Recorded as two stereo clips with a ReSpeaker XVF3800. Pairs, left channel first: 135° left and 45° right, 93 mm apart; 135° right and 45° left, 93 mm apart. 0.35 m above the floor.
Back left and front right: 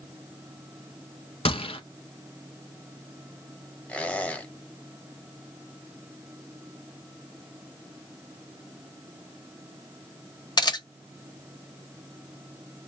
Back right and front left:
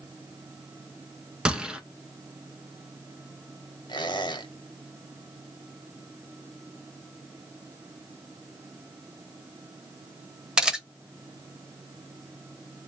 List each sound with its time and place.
1.4 s a gunshot: 125° left, 0.9 m
3.9 s a squeak: 150° right, 1.1 m
10.6 s a camera shutter: 125° left, 1.0 m